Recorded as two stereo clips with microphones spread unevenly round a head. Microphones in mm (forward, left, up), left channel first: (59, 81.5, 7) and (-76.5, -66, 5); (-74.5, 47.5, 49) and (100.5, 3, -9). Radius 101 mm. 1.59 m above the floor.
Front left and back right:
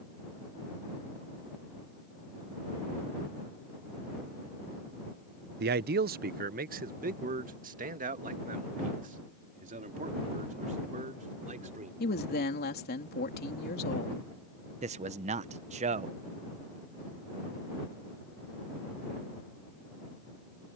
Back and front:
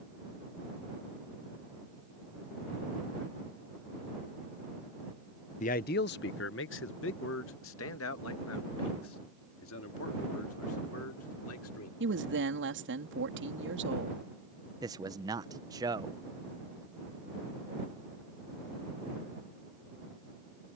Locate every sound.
5.6 s a man speaking: 165° right; by 11.9 s 175° left
12.0 s a woman speaking: straight ahead
14.8 s a man speaking: 100° right